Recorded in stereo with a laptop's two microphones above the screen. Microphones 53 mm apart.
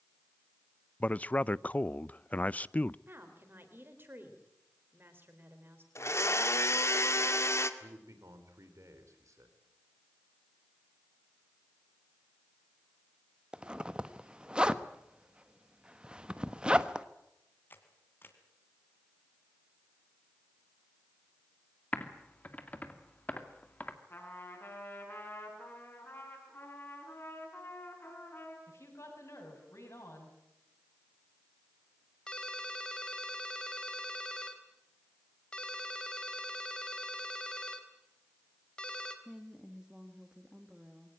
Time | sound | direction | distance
1.0 | a man speaking | 25° left (ahead or behind) | 0.5 m
3.1 | a woman speaking | 40° right (ahead or behind) | 3.5 m
6.0 | a blender | 60° left (ahead or behind) | 1.6 m
7.8 | a man speaking | 70° right (ahead or behind) | 4 m
13.5 | a zipper | 20° right (ahead or behind) | 1.2 m
17.7 | a camera shutter | 40° left (ahead or behind) | 1.8 m
21.9 | typing on a keyboard | 30° left (ahead or behind) | 2.5 m
24.1 | a trumpet | 45° left (ahead or behind) | 5 m
28.7 | a woman speaking | 65° left (ahead or behind) | 7.5 m
32.3 | a ringtone | 15° left (ahead or behind) | 3 m
39.2 | a woman speaking | 10° right (ahead or behind) | 1.4 m